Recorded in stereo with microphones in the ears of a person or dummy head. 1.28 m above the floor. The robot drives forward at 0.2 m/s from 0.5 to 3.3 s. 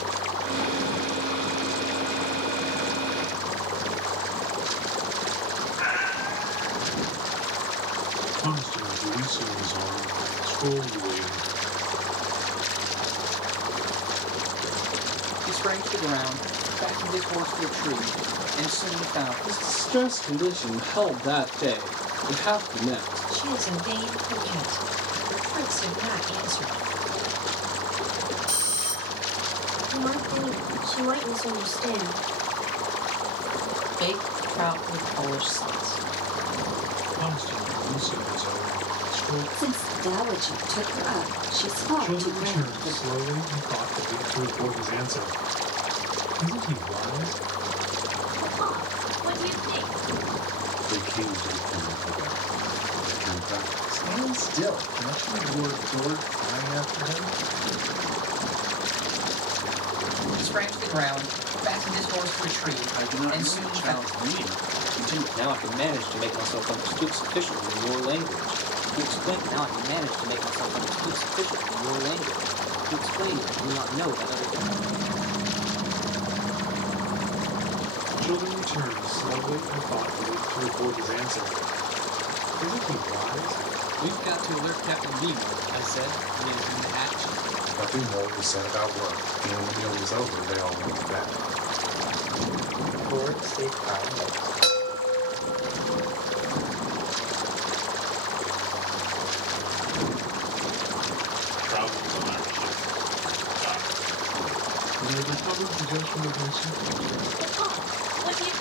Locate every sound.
5.8 s a cat meowing: 10° left (ahead or behind), 0.5 m
8.4 s a man speaking: 35° right (ahead or behind), 1.8 m
15.5 s a man speaking: 25° right (ahead or behind), 0.6 m
19.4 s a man speaking: 5° left (ahead or behind), 0.6 m
23.3 s a woman speaking: 25° right (ahead or behind), 1.9 m
28.5 s a bell: 30° right (ahead or behind), 1.9 m
29.9 s a woman speaking: 25° right (ahead or behind), 1.8 m
34.0 s a woman speaking: 30° left (ahead or behind), 0.9 m
37.2 s a man speaking: 40° right (ahead or behind), 1.5 m
39.5 s a woman speaking: 25° right (ahead or behind), 0.9 m
42.0 s a man speaking: 30° right (ahead or behind), 1.9 m
48.4 s a woman speaking: 70° right (ahead or behind), 0.7 m
50.9 s a man speaking: 35° left (ahead or behind), 0.6 m
53.9 s a man speaking: 15° left (ahead or behind), 1.2 m
60.4 s a man speaking: 10° right (ahead or behind), 1.7 m
62.9 s a man speaking: 65° right (ahead or behind), 1.0 m
65.3 s a man speaking: 35° left (ahead or behind), 1.2 m
69.5 s a man speaking: 20° right (ahead or behind), 0.6 m
74.6 s typing on a keyboard: 25° right (ahead or behind), 2.0 m
78.2 s a man speaking: 40° right (ahead or behind), 0.9 m
84.0 s a man speaking: 80° right, 0.7 m
87.8 s a man speaking: centre (ahead or behind), 1.1 m
93.0 s a man speaking: 15° right (ahead or behind), 1.0 m
94.6 s a chime: 40° right (ahead or behind), 1.3 m
101.4 s a man speaking: 25° right (ahead or behind), 1.4 m
105.0 s a man speaking: 40° right (ahead or behind), 1.2 m
107.4 s a woman speaking: 25° right (ahead or behind), 1.2 m